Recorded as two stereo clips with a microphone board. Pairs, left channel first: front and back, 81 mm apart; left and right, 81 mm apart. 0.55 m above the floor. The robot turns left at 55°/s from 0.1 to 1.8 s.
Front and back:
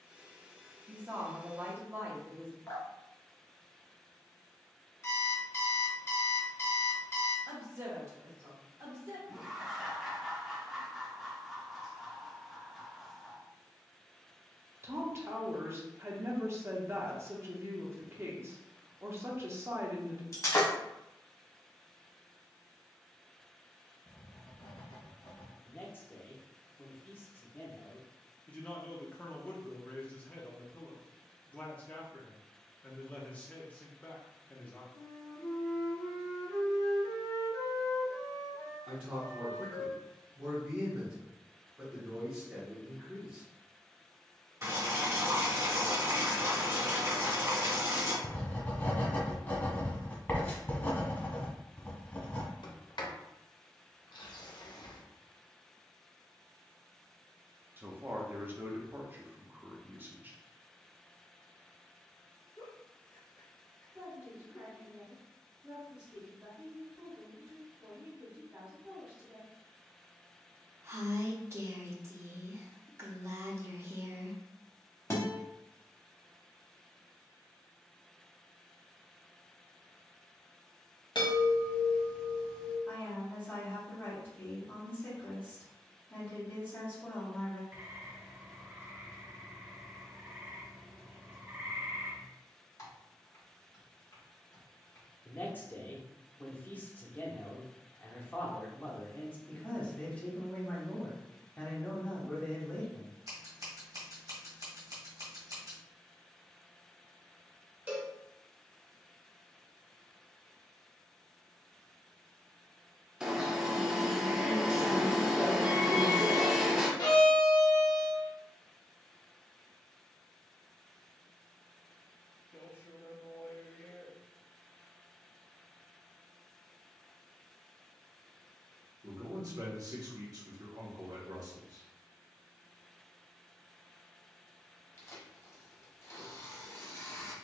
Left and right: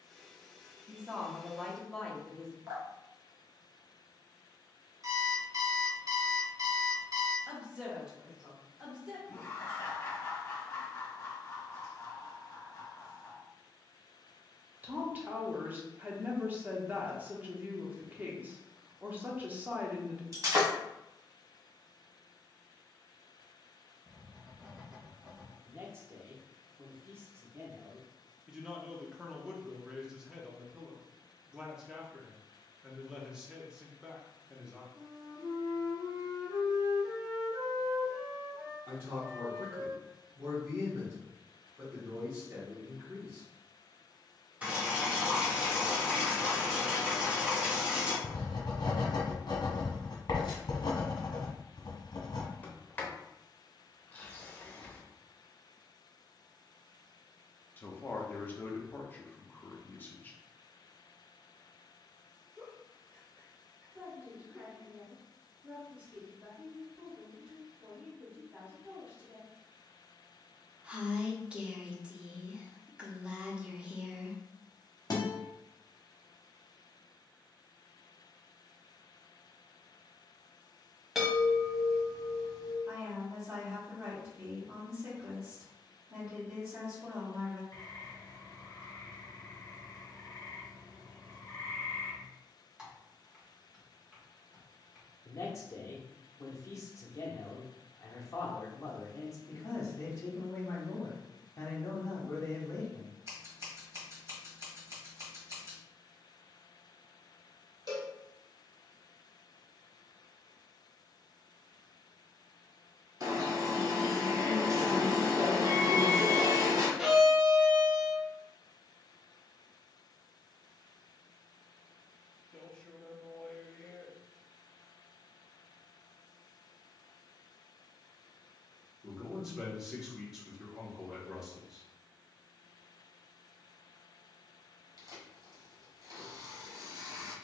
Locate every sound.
0.9 s a woman speaking: 145° right, 1.0 m; by 2.6 s 165° left, 1.0 m
2.7 s dripping: 50° right, 1.3 m
5.0 s an alarm clock: 50° right, 0.8 m
7.5 s a woman speaking: 160° right, 1.3 m
9.3 s laughter: 100° left, 1.4 m
14.8 s a woman speaking: 145° right, 0.8 m
20.3 s breaking glass: 45° right, 1.3 m
24.1 s writing: 10° right, 1.5 m
25.6 s a man speaking: 50° right, 0.9 m
28.5 s a man speaking: 25° right, 0.6 m
34.9 s a flute: 45° right, 1.1 m
38.9 s a man speaking: 120° right, 1.2 m
44.6 s boiling: 155° right, 1.6 m
48.2 s writing: 65° left, 1.1 m
52.6 s a sliding door: 20° left, 0.7 m
57.8 s a man speaking: 135° left, 0.7 m
62.6 s a giggle: 35° right, 1.3 m
63.9 s a woman speaking: 120° right, 1.4 m
70.8 s a woman speaking: 155° right, 0.7 m
75.1 s a guitar: 55° left, 0.9 m
81.2 s a chime: 5° right, 1.5 m
82.9 s a woman speaking: 55° right, 1.7 m
87.7 s a bird: 125° left, 1.0 m
92.8 s typing on a keyboard: 15° right, 1.5 m
95.2 s a man speaking: 55° left, 1.0 m
99.5 s a man speaking: 65° left, 1.3 m
103.3 s scissors: 140° right, 1.9 m
107.9 s a cowbell: 115° right, 1.2 m
113.2 s an alarm: 100° right, 0.9 m
117.0 s a violin: 5° right, 0.9 m
122.5 s a man speaking: 20° left, 0.7 m
129.0 s a man speaking: 170° right, 1.2 m
135.0 s tearing paper: 50° right, 1.1 m